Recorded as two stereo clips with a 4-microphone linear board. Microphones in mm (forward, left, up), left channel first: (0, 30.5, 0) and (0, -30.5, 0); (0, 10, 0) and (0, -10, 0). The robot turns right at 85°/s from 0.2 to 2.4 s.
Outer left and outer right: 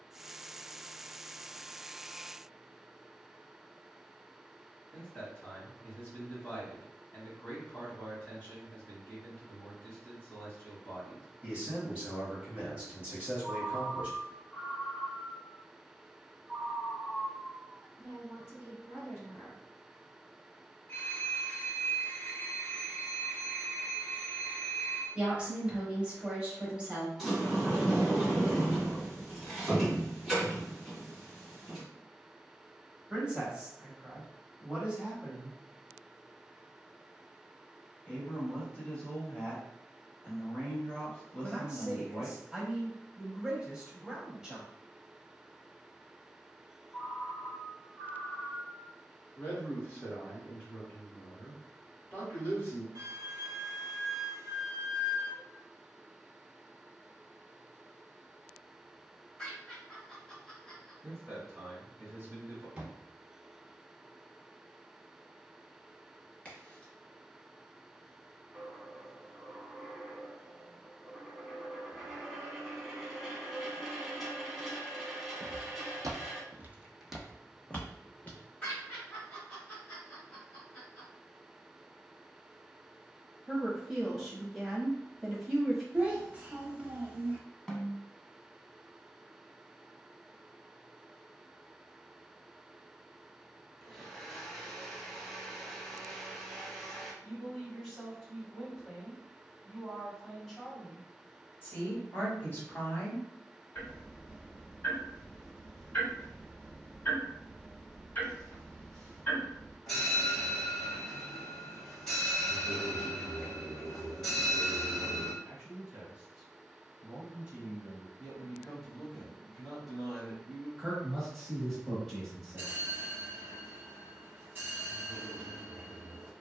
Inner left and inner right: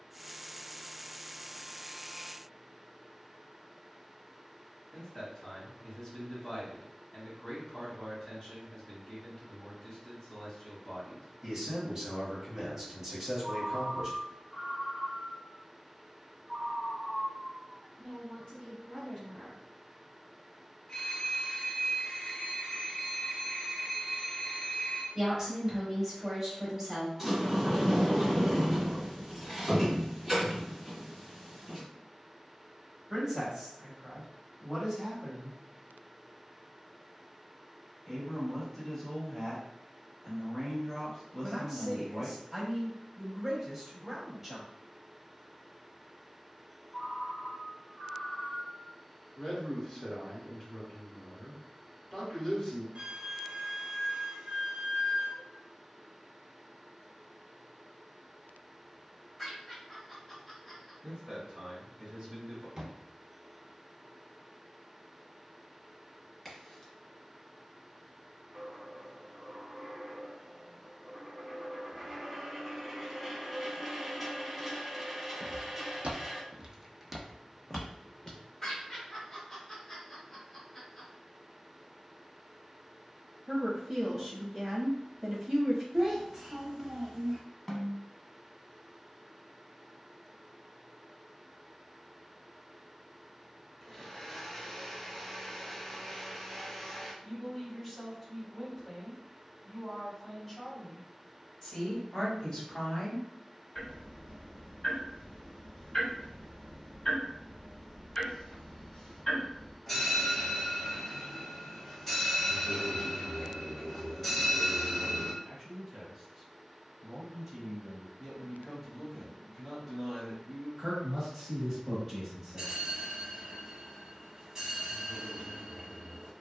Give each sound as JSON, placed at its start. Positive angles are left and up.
{"t": 4.9, "sound": "a man speaking", "side_deg": 25, "distance_m": 1.6}
{"t": 11.4, "sound": "a man speaking", "side_deg": -15, "distance_m": 1.4}
{"t": 13.4, "sound": "a ringtone", "side_deg": -5, "distance_m": 0.7}
{"t": 18.0, "sound": "a woman speaking", "side_deg": 40, "distance_m": 1.8}
{"t": 20.9, "sound": "a phone ringing", "side_deg": 30, "distance_m": 0.6}
{"t": 25.1, "sound": "a woman speaking", "side_deg": -20, "distance_m": 0.9}
{"t": 27.2, "sound": "a sliding door", "side_deg": -5, "distance_m": 1.8}
{"t": 33.1, "sound": "a man speaking", "side_deg": -15, "distance_m": 1.1}
{"t": 38.1, "sound": "a man speaking", "side_deg": 20, "distance_m": 1.0}
{"t": 41.4, "sound": "a man speaking", "side_deg": -10, "distance_m": 0.9}
{"t": 46.9, "sound": "a ringtone", "side_deg": 20, "distance_m": 0.9}
{"t": 49.4, "sound": "a man speaking", "side_deg": 35, "distance_m": 1.5}
{"t": 53.0, "sound": "a flute", "side_deg": -65, "distance_m": 0.6}
{"t": 59.4, "sound": "laughter", "side_deg": 10, "distance_m": 1.0}
{"t": 61.0, "sound": "a man speaking", "side_deg": -30, "distance_m": 1.6}
{"t": 62.8, "sound": "a thud", "side_deg": -20, "distance_m": 1.3}
{"t": 66.5, "sound": "a crack", "side_deg": 20, "distance_m": 0.8}
{"t": 68.5, "sound": "a dropped coin", "side_deg": -5, "distance_m": 0.8}
{"t": 75.4, "sound": "footsteps", "side_deg": -75, "distance_m": 0.8}
{"t": 78.6, "sound": "laughter", "side_deg": 20, "distance_m": 1.0}
{"t": 83.5, "sound": "a woman speaking", "side_deg": -5, "distance_m": 1.1}
{"t": 85.9, "sound": "a child speaking", "side_deg": -20, "distance_m": 0.7}
{"t": 87.7, "sound": "a snare drum", "side_deg": 10, "distance_m": 0.5}
{"t": 93.8, "sound": "a blender", "side_deg": 10, "distance_m": 0.8}
{"t": 97.2, "sound": "a woman speaking", "side_deg": 0, "distance_m": 1.5}
{"t": 101.6, "sound": "a woman speaking", "side_deg": 30, "distance_m": 1.5}
{"t": 103.8, "sound": "ticking", "side_deg": 40, "distance_m": 1.8}
{"t": 109.9, "sound": "a bell", "side_deg": 10, "distance_m": 1.2}
{"t": 115.4, "sound": "a man speaking", "side_deg": -10, "distance_m": 1.7}
{"t": 118.2, "sound": "a man speaking", "side_deg": 0, "distance_m": 1.3}
{"t": 120.8, "sound": "a man speaking", "side_deg": 0, "distance_m": 1.0}
{"t": 122.5, "sound": "a bell", "side_deg": -35, "distance_m": 0.8}